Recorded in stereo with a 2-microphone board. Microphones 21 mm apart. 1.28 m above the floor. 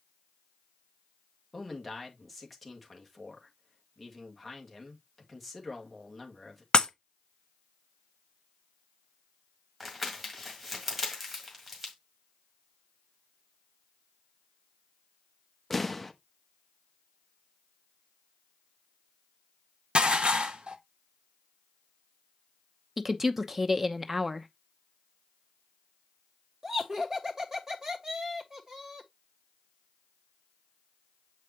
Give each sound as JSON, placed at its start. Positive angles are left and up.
{"t": 1.5, "sound": "a man speaking", "side_deg": 5, "distance_m": 1.8}
{"t": 6.7, "sound": "breaking glass", "side_deg": 45, "distance_m": 0.8}
{"t": 9.8, "sound": "crumpling", "side_deg": -5, "distance_m": 2.0}
{"t": 15.7, "sound": "an explosion", "side_deg": 10, "distance_m": 0.7}
{"t": 19.9, "sound": "dishes clattering", "side_deg": -50, "distance_m": 0.7}
{"t": 23.0, "sound": "a woman speaking", "side_deg": -20, "distance_m": 0.7}
{"t": 26.6, "sound": "laughter", "side_deg": -35, "distance_m": 0.7}